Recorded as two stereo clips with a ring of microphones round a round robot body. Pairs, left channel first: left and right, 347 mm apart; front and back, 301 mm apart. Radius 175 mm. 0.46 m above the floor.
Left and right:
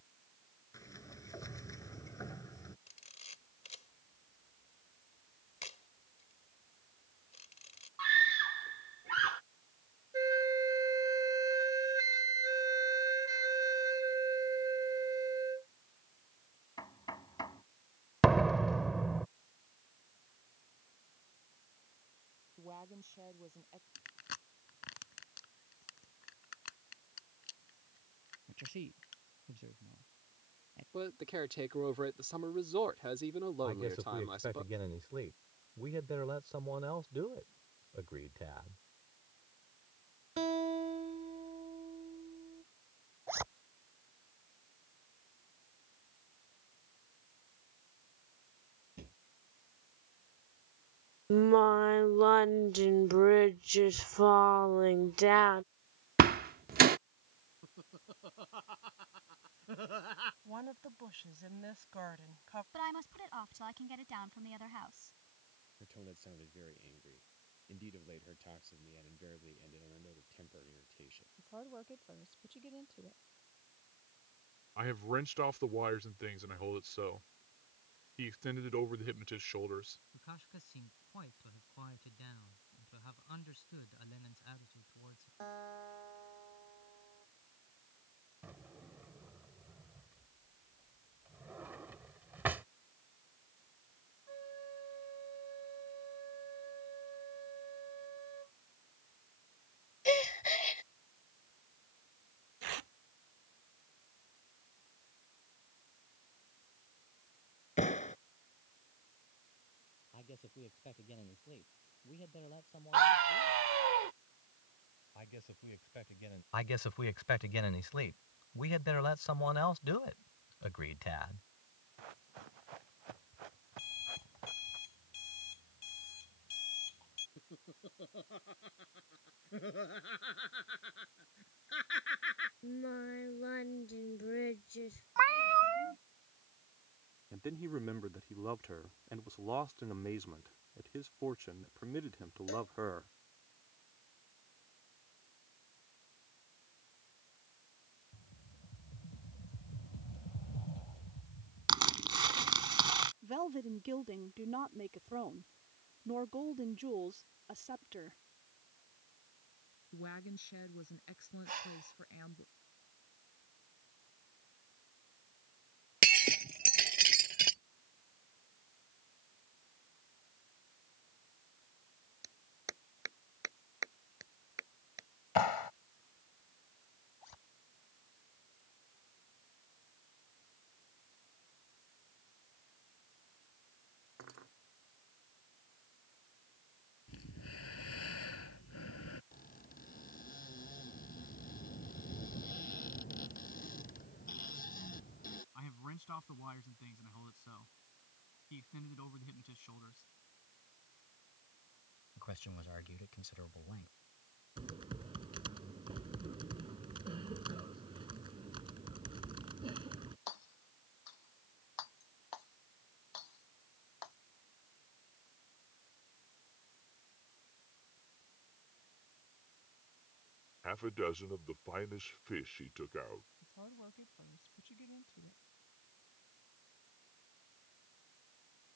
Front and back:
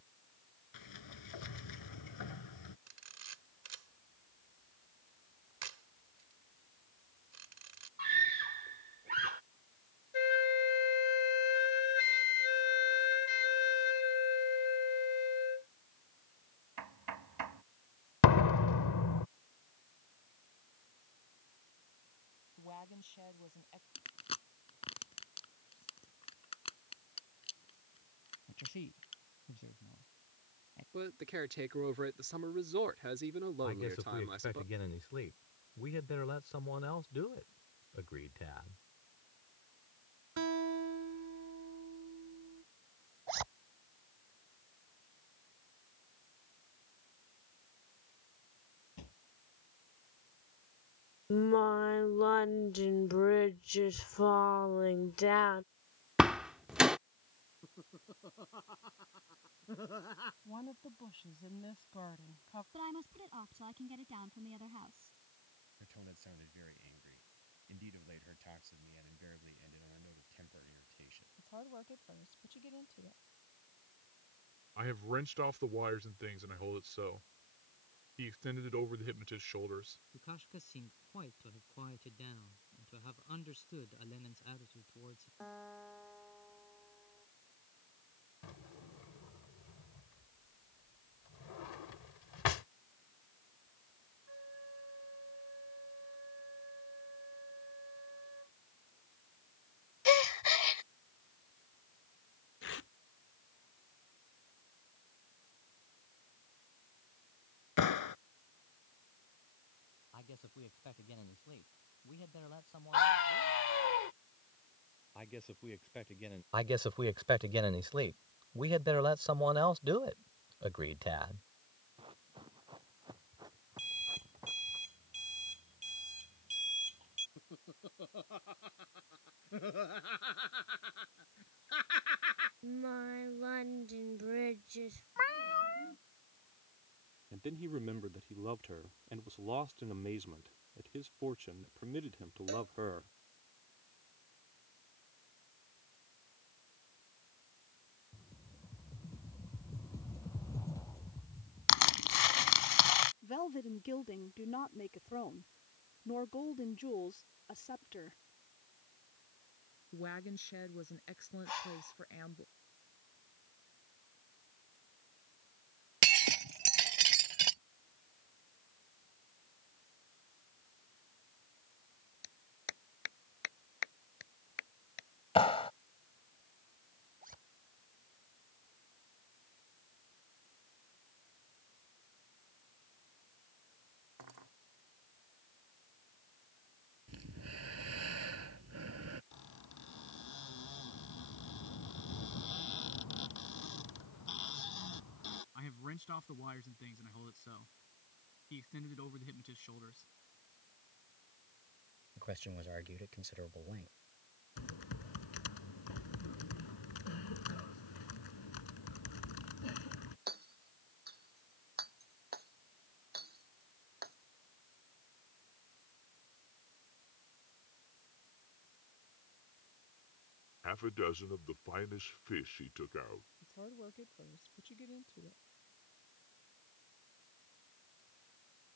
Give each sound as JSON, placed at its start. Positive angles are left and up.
{"t": 0.7, "sound": "a sliding door", "azimuth_deg": 10}
{"t": 2.9, "sound": "a camera shutter", "azimuth_deg": 160}
{"t": 8.0, "sound": "a scream", "azimuth_deg": -125}
{"t": 10.1, "sound": "a flute", "azimuth_deg": -10}
{"t": 16.8, "sound": "knocking", "azimuth_deg": 170}
{"t": 18.2, "sound": "a door slam", "azimuth_deg": 0}
{"t": 22.6, "sound": "a woman speaking", "azimuth_deg": -10}
{"t": 23.9, "sound": "crushing", "azimuth_deg": 70}
{"t": 28.5, "sound": "a man speaking", "azimuth_deg": -40}
{"t": 30.9, "sound": "a man speaking", "azimuth_deg": -155}
{"t": 33.6, "sound": "a man speaking", "azimuth_deg": -15}
{"t": 40.4, "sound": "a guitar", "azimuth_deg": -160}
{"t": 43.3, "sound": "a zipper", "azimuth_deg": -175}
{"t": 49.0, "sound": "a drawer", "azimuth_deg": -25}
{"t": 51.3, "sound": "singing", "azimuth_deg": -50}
{"t": 56.2, "sound": "a door slam", "azimuth_deg": -95}
{"t": 57.6, "sound": "laughter", "azimuth_deg": -80}
{"t": 60.5, "sound": "a woman speaking", "azimuth_deg": -75}
{"t": 62.7, "sound": "a woman speaking", "azimuth_deg": -105}
{"t": 65.8, "sound": "a man speaking", "azimuth_deg": -165}
{"t": 71.4, "sound": "a woman speaking", "azimuth_deg": 0}
{"t": 74.8, "sound": "a man speaking", "azimuth_deg": -140}
{"t": 80.1, "sound": "a man speaking", "azimuth_deg": 70}
{"t": 85.4, "sound": "a guitar", "azimuth_deg": -90}
{"t": 88.4, "sound": "a drawer", "azimuth_deg": -5}
{"t": 94.3, "sound": "a flute", "azimuth_deg": -125}
{"t": 100.0, "sound": "a gasp", "azimuth_deg": 20}
{"t": 102.6, "sound": "tearing paper", "azimuth_deg": -60}
{"t": 107.8, "sound": "a clap", "azimuth_deg": 20}
{"t": 110.1, "sound": "a man speaking", "azimuth_deg": 20}
{"t": 112.9, "sound": "a scream", "azimuth_deg": -45}
{"t": 115.2, "sound": "a man speaking", "azimuth_deg": 85}
{"t": 116.5, "sound": "a man speaking", "azimuth_deg": 105}
{"t": 122.0, "sound": "running footsteps", "azimuth_deg": -105}
{"t": 123.8, "sound": "an alarm clock", "azimuth_deg": 115}
{"t": 127.4, "sound": "laughter", "azimuth_deg": 30}
{"t": 132.6, "sound": "singing", "azimuth_deg": 150}
{"t": 135.2, "sound": "a cat meowing", "azimuth_deg": -60}
{"t": 137.3, "sound": "a man speaking", "azimuth_deg": -160}
{"t": 142.5, "sound": "a cowbell", "azimuth_deg": 145}
{"t": 148.1, "sound": "a rattle", "azimuth_deg": 80}
{"t": 151.7, "sound": "crushing", "azimuth_deg": -10}
{"t": 153.2, "sound": "a woman speaking", "azimuth_deg": -40}
{"t": 159.9, "sound": "a woman speaking", "azimuth_deg": 40}
{"t": 161.4, "sound": "breathing", "azimuth_deg": -25}
{"t": 166.0, "sound": "breaking glass", "azimuth_deg": -155}
{"t": 172.2, "sound": "a clap", "azimuth_deg": -10}
{"t": 175.3, "sound": "a clap", "azimuth_deg": 70}
{"t": 177.2, "sound": "a zipper", "azimuth_deg": 115}
{"t": 184.2, "sound": "cutlery clinking", "azimuth_deg": -145}
{"t": 187.1, "sound": "breathing", "azimuth_deg": 140}
{"t": 189.3, "sound": "a squeak", "azimuth_deg": 25}
{"t": 195.6, "sound": "a man speaking", "azimuth_deg": 50}
{"t": 202.2, "sound": "a man speaking", "azimuth_deg": 125}
{"t": 204.6, "sound": "typing on a keyboard", "azimuth_deg": -15}
{"t": 210.3, "sound": "hammering", "azimuth_deg": 120}
{"t": 220.6, "sound": "a man speaking", "azimuth_deg": 0}
{"t": 223.4, "sound": "a woman speaking", "azimuth_deg": 50}